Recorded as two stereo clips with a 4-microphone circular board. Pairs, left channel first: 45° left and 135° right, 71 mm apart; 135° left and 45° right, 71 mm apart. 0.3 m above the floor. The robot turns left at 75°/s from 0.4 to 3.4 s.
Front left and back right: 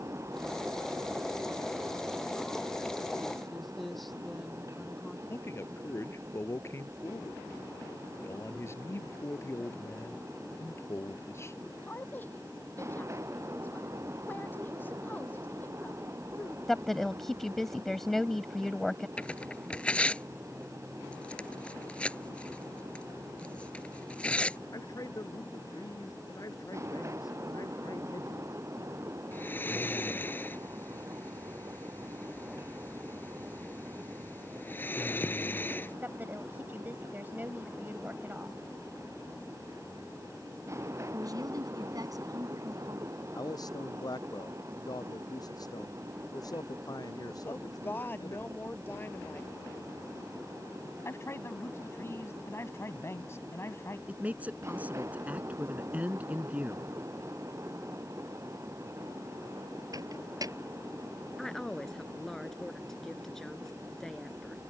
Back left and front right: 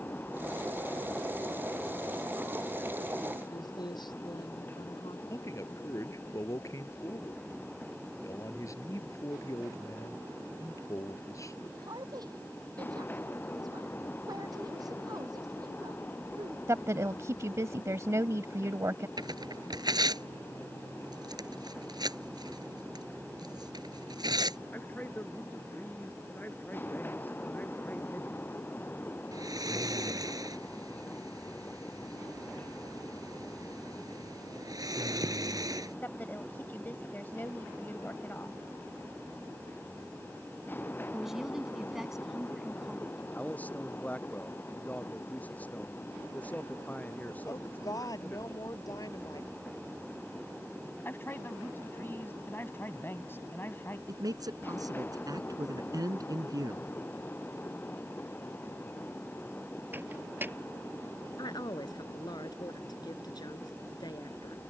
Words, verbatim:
Talking of courage, Bobo came forward, fell on his knee before the old man, and told his story. Except that it'll keep you busy. There's no need for you to work it. I've tried the roof of trees, I've tried legs, I've tried heads. Except that it'll keep you busy. There's no need for you to work it off. Those yielding to the effects of hunger and cold. I will slay Blackwell, the dog with a piece of stone. This open pioneer so. Oh God, no more dynamite. I've tried the roots of trees, and I've tried banks, and I've tried... It makes it possible to act with an end in view. I always have a large order to give to Johnson the day after.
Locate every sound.
3.5 s a woman speaking: 130° left
5.3 s a man speaking: 95° left
11.8 s a woman speaking: 20° right
16.7 s a woman speaking: 40° right
19.2 s tearing paper: 30° right
24.7 s a man speaking: 75° left
29.3 s snoring: 15° right
36.0 s a woman speaking: straight behind
41.1 s a woman speaking: 130° right
43.4 s a man speaking: 65° left
47.5 s a woman speaking: 105° left
51.0 s a man speaking: 85° left
54.1 s a man speaking: 70° right
59.9 s a microwave: 105° right
61.4 s a woman speaking: 130° left